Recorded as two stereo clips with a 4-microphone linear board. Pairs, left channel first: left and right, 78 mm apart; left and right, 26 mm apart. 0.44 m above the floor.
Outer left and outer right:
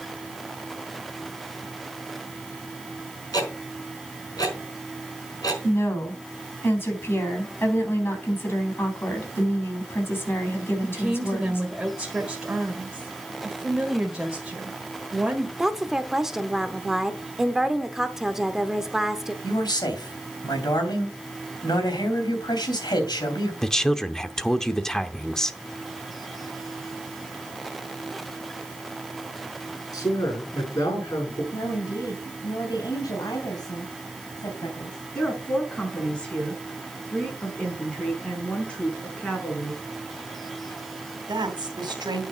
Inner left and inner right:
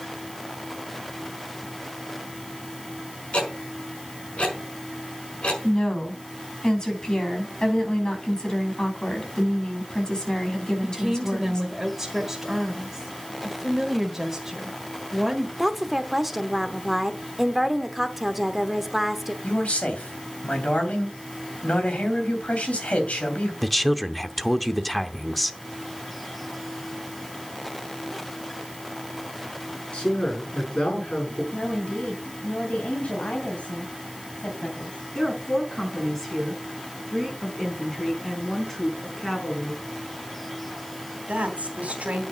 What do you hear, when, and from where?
3.3 s ticking: 55° left (ahead or behind), 5.5 m
5.6 s a woman speaking: 30° left (ahead or behind), 3.5 m
10.8 s a woman speaking: 10° right (ahead or behind), 1.8 m
15.6 s a woman speaking: 5° right (ahead or behind), 0.9 m
19.4 s a man speaking: 65° left (ahead or behind), 3 m
23.6 s a woman speaking: 5° left (ahead or behind), 0.7 m
29.9 s a man speaking: 50° left (ahead or behind), 5.5 m
31.5 s a woman speaking: 60° left (ahead or behind), 2.5 m
35.1 s a woman speaking: 15° left (ahead or behind), 5 m
41.3 s a woman speaking: 70° right (ahead or behind), 3 m